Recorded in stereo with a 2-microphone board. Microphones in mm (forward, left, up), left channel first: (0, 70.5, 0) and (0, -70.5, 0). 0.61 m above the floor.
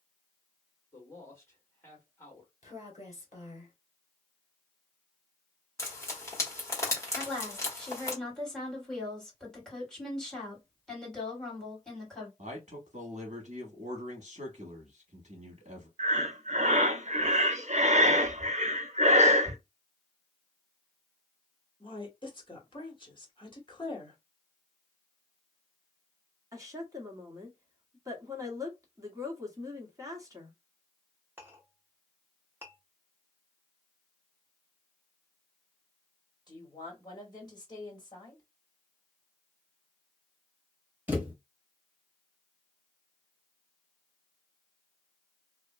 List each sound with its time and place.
0.9 s a man speaking: 15° left (ahead or behind), 1.6 m
2.6 s a woman speaking: 55° left (ahead or behind), 1.6 m
5.8 s frying: 20° left (ahead or behind), 1.2 m
7.2 s a woman speaking: 5° left (ahead or behind), 1.9 m
12.4 s a man speaking: 55° right (ahead or behind), 0.9 m
16.0 s breathing: 55° right (ahead or behind), 0.5 m
21.8 s a woman speaking: 35° left (ahead or behind), 1.3 m
26.5 s a woman speaking: 25° right (ahead or behind), 1.0 m
31.4 s a clink: 15° right (ahead or behind), 0.8 m
36.5 s a woman speaking: 30° left (ahead or behind), 1.6 m
41.1 s a thud: 15° right (ahead or behind), 0.9 m